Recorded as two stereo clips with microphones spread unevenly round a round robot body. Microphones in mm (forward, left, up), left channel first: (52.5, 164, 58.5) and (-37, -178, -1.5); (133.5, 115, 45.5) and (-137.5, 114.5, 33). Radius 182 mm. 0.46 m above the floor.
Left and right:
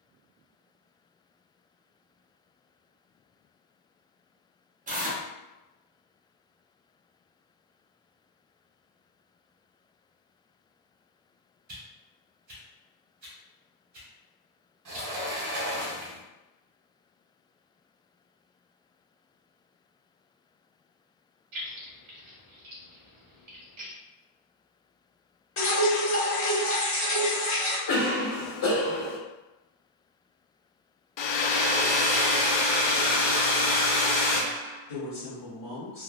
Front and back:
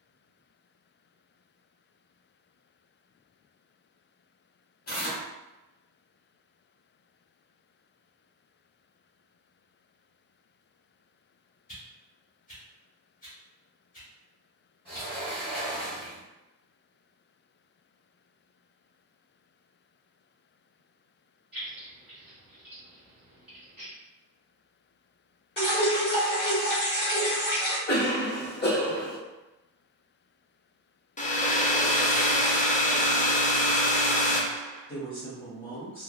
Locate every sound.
4.9 s tearing paper: 50° right, 0.7 m
11.7 s a whoosh: 60° right, 1.2 m
14.8 s a sliding door: 85° right, 1.0 m
21.5 s keys jangling: 95° right, 1.1 m
25.6 s dripping: 30° left, 1.7 m
27.9 s a cough: 40° left, 1.6 m
31.2 s a hair dryer: 65° left, 0.5 m
34.9 s a woman speaking: 40° left, 1.6 m